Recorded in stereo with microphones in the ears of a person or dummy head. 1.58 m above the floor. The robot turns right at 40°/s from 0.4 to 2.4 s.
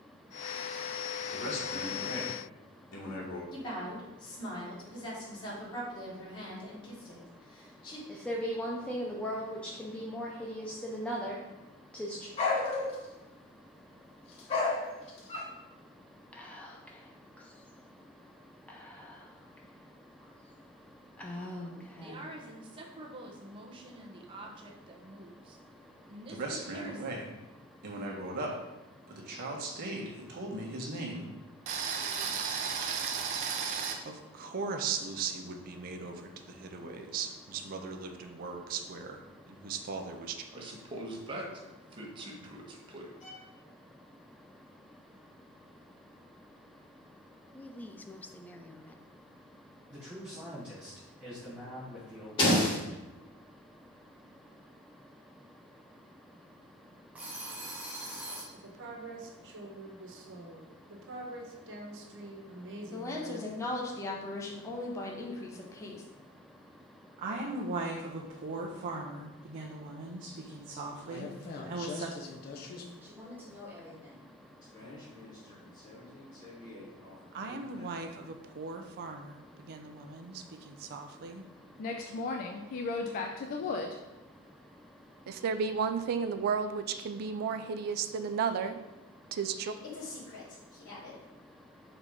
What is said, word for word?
The rest of them were okay. And when I rolled... He bowed, smiled, possessed himself abruptly of her hand, and kissed it. She... If there be one thing in the world which can be more hideous than another, 'tis true. They are as inseparable as motion and the object that moves. The rest ran away, and when I rode up, but the child stayed and told me his name. Of course Lucy would be made over to the Hideaways, whose mother lived in Warwick Square, and whose father was... I suppose that fits into its place. Louise mostly Marionette. The true scientist is the man with the old... The progress shoulder was slow. The progress downstream amazing. The Lancers acknowledged the apparition only by an increase of pace. I am the wife of a poor farmer, began the woman, speaking softly. I have found and just as industrious... She wanted to know everything. Spanish minister in seventeen seventy-eight. I am the wife of a poor farmer, began the woman, speaking softly. Next morning, he rode back to the wood. If there be one thing in the world which can be more hideous than another, 'tis joy. It's a secret, he added.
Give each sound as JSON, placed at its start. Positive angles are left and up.
{"t": 1.3, "sound": "a man speaking", "azimuth_deg": 50, "distance_m": 2.0}
{"t": 3.5, "sound": "a woman speaking", "side_deg": 30, "distance_m": 3.5}
{"t": 8.1, "sound": "a woman speaking", "side_deg": 5, "distance_m": 0.9}
{"t": 12.4, "sound": "a dog barking", "side_deg": 30, "distance_m": 1.5}
{"t": 16.3, "sound": "whispering", "side_deg": 10, "distance_m": 1.4}
{"t": 22.0, "sound": "a woman speaking", "side_deg": -30, "distance_m": 1.1}
{"t": 26.3, "sound": "a man speaking", "side_deg": -60, "distance_m": 1.6}
{"t": 31.7, "sound": "boiling", "side_deg": -50, "distance_m": 0.8}
{"t": 34.0, "sound": "a man speaking", "side_deg": -50, "distance_m": 0.9}
{"t": 40.5, "sound": "a man speaking", "side_deg": -30, "distance_m": 1.5}
{"t": 43.2, "sound": "a violin", "side_deg": 45, "distance_m": 3.0}
{"t": 47.5, "sound": "a woman speaking", "side_deg": 10, "distance_m": 0.7}
{"t": 49.9, "sound": "a man speaking", "side_deg": -15, "distance_m": 3.5}
{"t": 52.4, "sound": "a door slam", "side_deg": 30, "distance_m": 3.5}
{"t": 57.1, "sound": "an alarm clock", "side_deg": -10, "distance_m": 0.7}
{"t": 58.5, "sound": "a woman speaking", "side_deg": -75, "distance_m": 1.5}
{"t": 62.9, "sound": "a woman speaking", "side_deg": 15, "distance_m": 1.2}
{"t": 67.2, "sound": "a woman speaking", "side_deg": -50, "distance_m": 1.2}
{"t": 71.1, "sound": "a man speaking", "side_deg": 55, "distance_m": 0.9}
{"t": 73.0, "sound": "a woman speaking", "side_deg": -15, "distance_m": 3.0}
{"t": 74.6, "sound": "a man speaking", "side_deg": 20, "distance_m": 3.0}
{"t": 77.3, "sound": "a woman speaking", "side_deg": -60, "distance_m": 0.9}
{"t": 81.8, "sound": "a woman speaking", "side_deg": 40, "distance_m": 0.6}
{"t": 85.3, "sound": "a woman speaking", "side_deg": -65, "distance_m": 0.5}
{"t": 89.8, "sound": "a woman speaking", "side_deg": 20, "distance_m": 3.5}